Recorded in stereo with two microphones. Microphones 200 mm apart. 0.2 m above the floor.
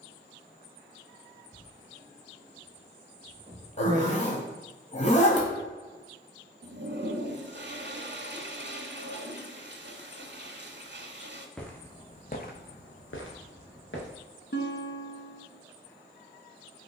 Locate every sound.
1.5 s writing: 35° right (ahead or behind), 0.7 m
3.8 s a zipper: 35° left (ahead or behind), 1.1 m
6.6 s a toilet flushing: 60° right (ahead or behind), 0.6 m
11.6 s footsteps: 5° left (ahead or behind), 1.0 m; by 14.2 s 70° left (ahead or behind), 1.9 m
14.5 s a guitar: 65° left (ahead or behind), 0.8 m